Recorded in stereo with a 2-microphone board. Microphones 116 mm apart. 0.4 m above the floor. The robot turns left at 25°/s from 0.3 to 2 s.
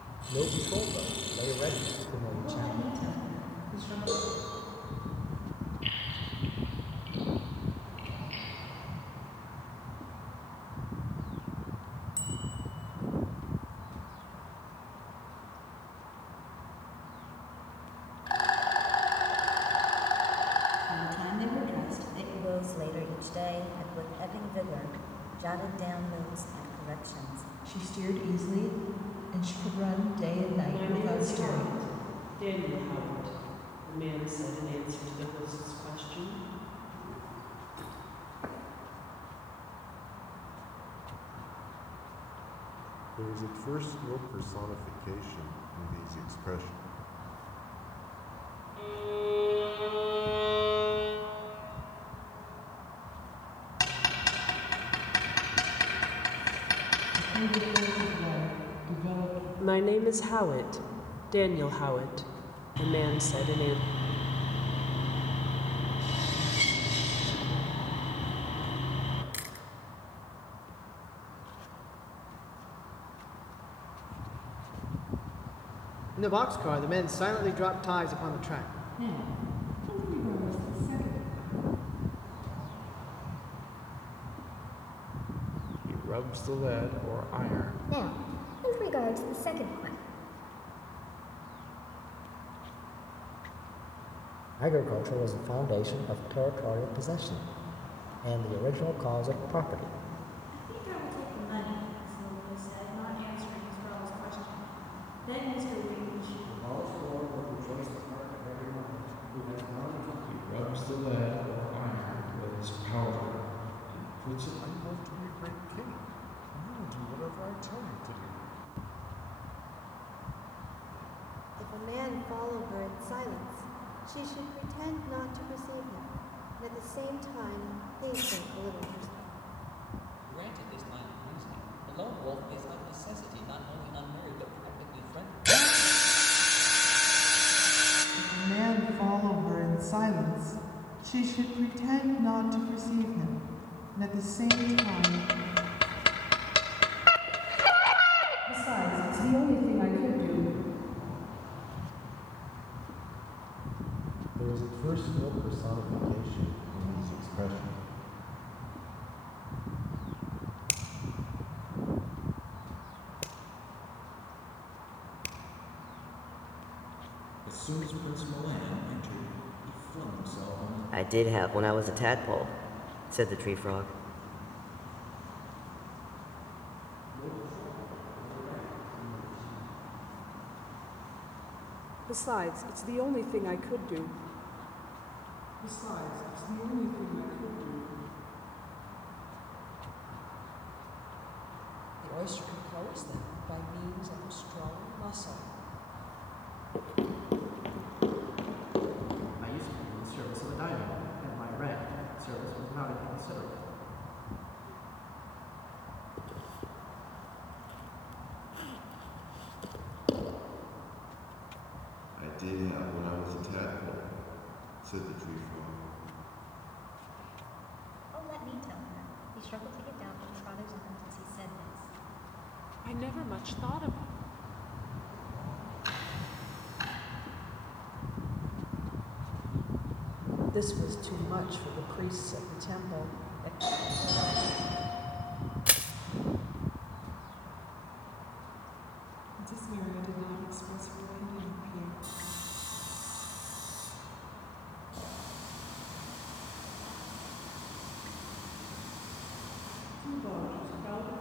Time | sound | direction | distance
0.3 | a man speaking | 150° left | 1.7 m
2.4 | a woman speaking | 40° right (ahead or behind) | 7 m
4.1 | a cowbell | 80° right | 8.5 m
5.8 | keys jangling | 70° right (ahead or behind) | 5 m
12.2 | a bicycle bell | 35° left (ahead or behind) | 4 m
18.3 | a rattle | 40° left (ahead or behind) | 3 m
20.9 | a woman speaking | 60° right (ahead or behind) | 4 m
22.3 | a woman speaking | 20° right (ahead or behind) | 1.9 m
27.6 | a woman speaking | centre (ahead or behind) | 1.9 m
30.7 | a woman speaking | 10° right (ahead or behind) | 8 m
37.0 | footsteps | 25° right (ahead or behind) | 4.5 m
43.2 | a man speaking | 25° left (ahead or behind) | 1.2 m
48.8 | a violin | 5° left (ahead or behind) | 3.5 m
53.8 | ticking | 35° left (ahead or behind) | 2.5 m
57.2 | a woman speaking | 70° right (ahead or behind) | 2.5 m
59.6 | a woman speaking | 30° left (ahead or behind) | 1.0 m
62.8 | sawing | 80° left | 1.1 m
69.3 | chewing | 15° right (ahead or behind) | 0.9 m
76.2 | a man speaking | 5° left (ahead or behind) | 1.1 m
79.0 | a woman speaking | 65° right (ahead or behind) | 2.5 m
85.9 | a man speaking | 25° right (ahead or behind) | 1.1 m
87.9 | a woman speaking | 30° left (ahead or behind) | 1.7 m
94.6 | a man speaking | 35° left (ahead or behind) | 1.4 m
100.5 | a woman speaking | 35° left (ahead or behind) | 6 m
106.5 | a man speaking | 25° right (ahead or behind) | 9 m
110.3 | a man speaking | 80° left | 6 m
114.6 | a man speaking | 25° left (ahead or behind) | 1.6 m
121.6 | a woman speaking | 30° right (ahead or behind) | 1.5 m
128.1 | a squeak | 25° left (ahead or behind) | 0.5 m
130.3 | a man speaking | 55° right (ahead or behind) | 2.5 m
135.4 | a drill | centre (ahead or behind) | 1.9 m
138.2 | a woman speaking | 25° right (ahead or behind) | 2.5 m
144.5 | ticking | 50° left (ahead or behind) | 0.9 m
147.1 | a scream | 30° left (ahead or behind) | 1.0 m
148.5 | a woman speaking | 20° right (ahead or behind) | 3 m
154.4 | a man speaking | 50° right (ahead or behind) | 1.8 m
160.7 | a finger snap | 15° left (ahead or behind) | 0.9 m
167.5 | a man speaking | 70° left (ahead or behind) | 5 m
170.9 | a man speaking | 15° right (ahead or behind) | 0.9 m
177.1 | a man speaking | 60° left (ahead or behind) | 5.5 m
182.1 | a woman speaking | 20° right (ahead or behind) | 0.9 m
185.6 | a woman speaking | 40° left (ahead or behind) | 5 m
192.0 | a woman speaking | 50° right (ahead or behind) | 1.8 m
196.8 | running footsteps | 70° left (ahead or behind) | 1.5 m
199.4 | a man speaking | 20° left (ahead or behind) | 4.5 m
206.2 | a zipper | 55° left (ahead or behind) | 1.2 m
212.2 | a man speaking | 75° right (ahead or behind) | 3.5 m
218.1 | a woman speaking | 10° left (ahead or behind) | 2.5 m
222.8 | a woman speaking | 10° left (ahead or behind) | 1.0 m
225.8 | ticking | 30° right (ahead or behind) | 2.5 m
230.5 | a woman speaking | 40° right (ahead or behind) | 1.9 m
233.6 | a doorbell | 50° left (ahead or behind) | 8.5 m
235.7 | crushing | 10° right (ahead or behind) | 0.5 m
239.3 | a woman speaking | 65° left (ahead or behind) | 3.5 m
242.0 | sawing | 40° right (ahead or behind) | 2 m
244.9 | a running tap | 55° left (ahead or behind) | 8.5 m
249.9 | a woman speaking | 20° left (ahead or behind) | 7.5 m